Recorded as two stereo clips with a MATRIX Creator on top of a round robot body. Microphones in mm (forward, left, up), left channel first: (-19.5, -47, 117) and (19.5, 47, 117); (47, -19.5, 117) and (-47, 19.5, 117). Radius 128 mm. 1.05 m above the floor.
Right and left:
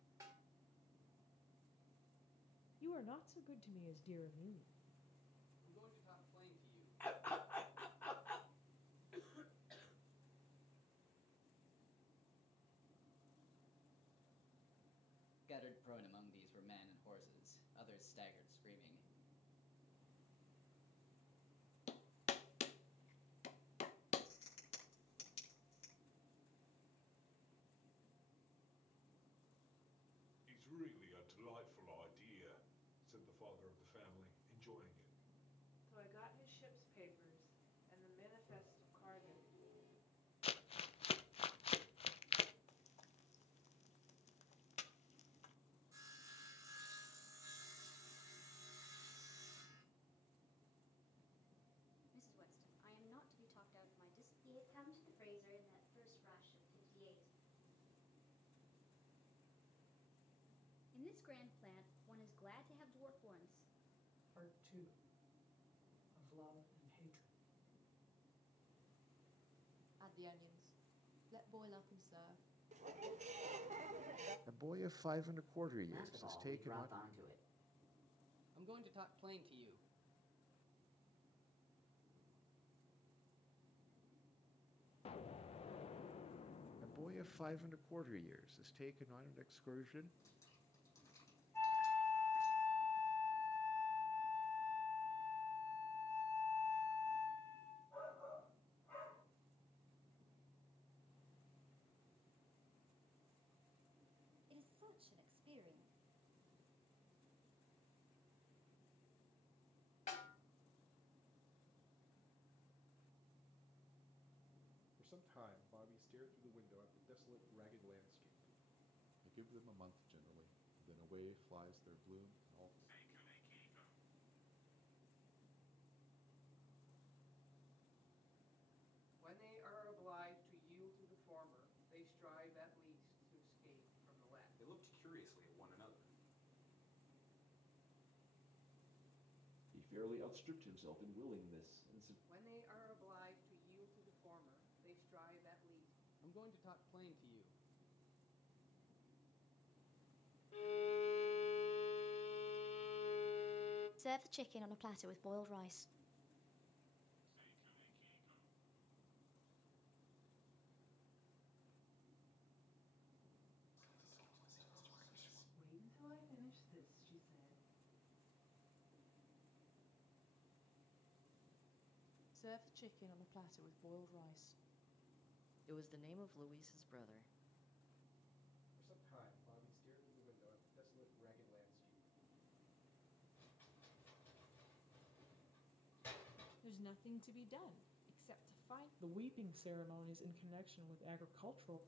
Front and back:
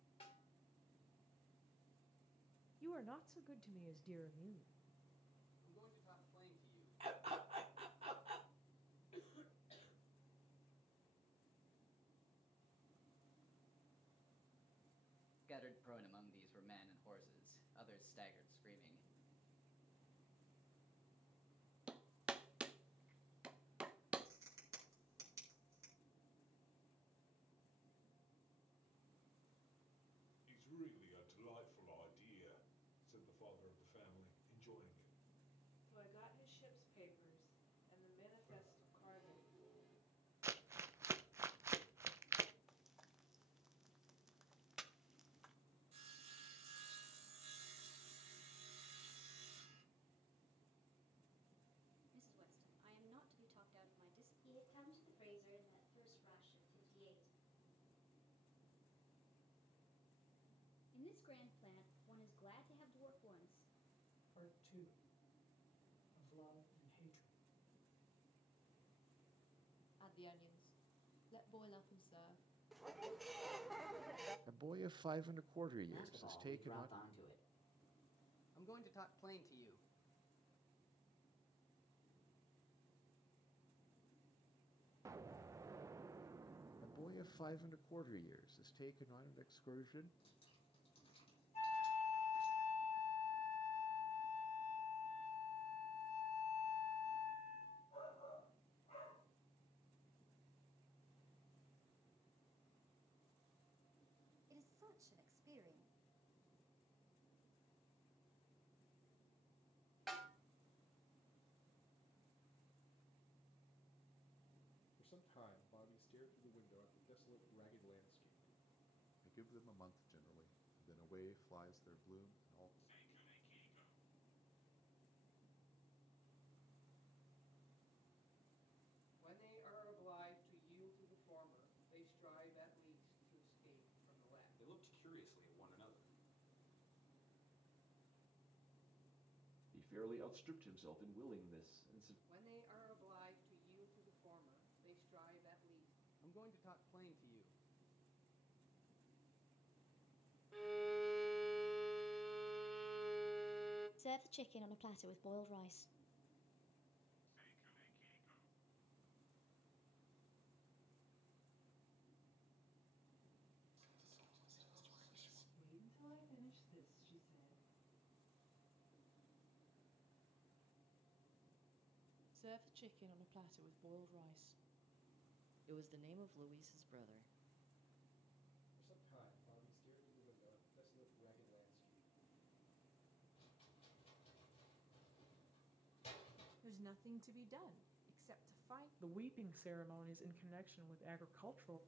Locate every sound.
0.2 s a snare drum: 5° left, 3 m
2.8 s a woman speaking: 105° right, 0.7 m
5.6 s a man speaking: 70° right, 5.5 m
7.0 s a dog barking: straight behind, 0.7 m
9.1 s a cough: 25° right, 8.5 m
15.5 s a man speaking: 100° right, 1.8 m
21.9 s hammering: 125° right, 0.6 m
24.2 s a crack: 140° right, 4.5 m
30.5 s a man speaking: 20° right, 3.5 m
35.9 s a woman speaking: 40° right, 4 m
38.3 s a toilet flushing: 115° right, 3.5 m
40.4 s crumpling: 140° right, 0.6 m
42.7 s frying: 115° right, 0.7 m
45.9 s sawing: 130° left, 1.0 m
52.1 s a woman speaking: 175° right, 2.5 m
54.4 s a woman speaking: 45° right, 9 m
60.9 s a woman speaking: 30° right, 1.4 m
64.3 s a man speaking: 10° right, 6 m
70.0 s a woman speaking: 15° left, 1.3 m
72.7 s a squeak: 70° left, 0.5 m
74.5 s a man speaking: 115° left, 0.6 m
75.9 s a man speaking: 5° left, 3.5 m
78.5 s a man speaking: 35° left, 1.3 m
85.0 s an explosion: 140° right, 0.6 m
86.8 s a man speaking: 20° right, 0.7 m
90.2 s dripping: 50° right, 9.5 m
91.5 s a flute: 40° right, 4 m
97.9 s a shout: 35° right, 7.5 m
104.5 s a woman speaking: 100° left, 1.9 m
110.1 s a snare drum: 110° right, 3.5 m
115.0 s a man speaking: 10° right, 1.3 m
119.2 s a man speaking: 35° left, 0.7 m
122.8 s whispering: 40° right, 2.0 m
129.2 s a man speaking: 30° right, 9.5 m
134.6 s a man speaking: 50° right, 3.5 m
139.7 s a man speaking: 85° left, 1.8 m
142.3 s a man speaking: 130° left, 3 m
146.2 s a man speaking: 80° right, 0.8 m
150.5 s a violin: 110° right, 0.9 m
154.0 s a woman speaking: 20° right, 0.6 m
157.3 s whispering: 50° left, 1.5 m
163.8 s whispering: straight behind, 2.5 m
165.6 s a woman speaking: 40° right, 8.5 m
172.3 s a woman speaking: 170° right, 0.7 m
175.7 s a man speaking: 165° left, 0.6 m
178.8 s a man speaking: 40° right, 9.5 m
183.3 s a rattle: 40° right, 6.5 m
186.6 s a woman speaking: 145° right, 0.9 m
189.0 s a woman speaking: 85° left, 1.3 m